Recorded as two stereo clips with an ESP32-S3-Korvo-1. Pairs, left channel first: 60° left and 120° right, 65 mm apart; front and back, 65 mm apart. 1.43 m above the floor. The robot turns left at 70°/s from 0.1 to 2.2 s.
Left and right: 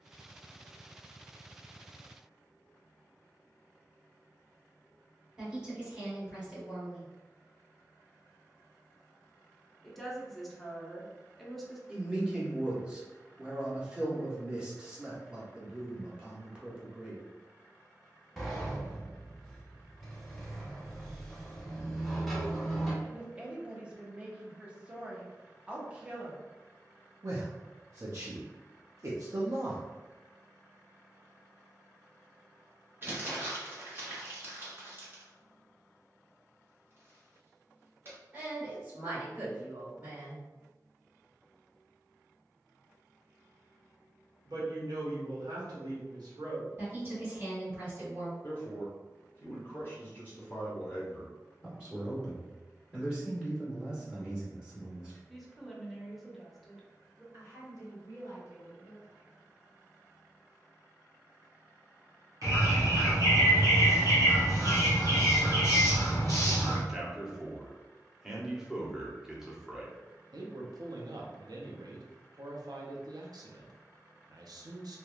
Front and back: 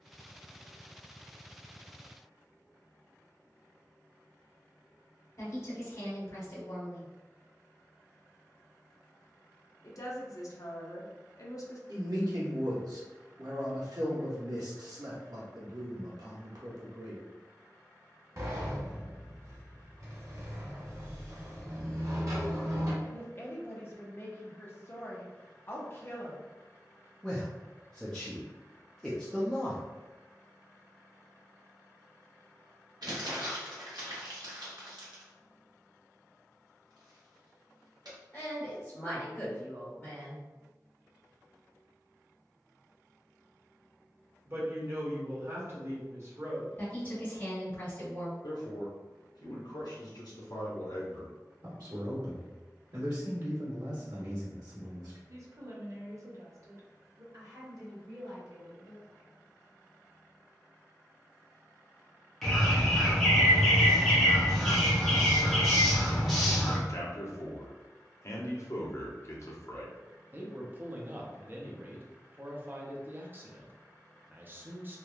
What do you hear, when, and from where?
5.4 s a woman speaking: 45° right, 1.5 m
9.8 s a woman speaking: 30° right, 0.6 m
11.9 s a man speaking: 165° left, 0.9 m
18.4 s a sliding door: 150° left, 0.9 m
23.0 s a woman speaking: 50° right, 0.7 m
27.2 s a man speaking: 80° right, 0.5 m
33.0 s crumpling: 175° right, 1.0 m
38.3 s a woman speaking: 55° right, 1.6 m
44.5 s a woman speaking: 130° right, 1.1 m
46.8 s a woman speaking: 65° right, 1.8 m
48.4 s a man speaking: straight ahead, 1.3 m
51.6 s a man speaking: 160° left, 1.0 m
55.3 s a woman speaking: 150° left, 0.7 m
57.3 s a woman speaking: 155° right, 1.5 m
62.4 s a bird: 90° right, 0.9 m
66.9 s a man speaking: 40° right, 0.7 m
70.3 s a man speaking: 120° right, 0.6 m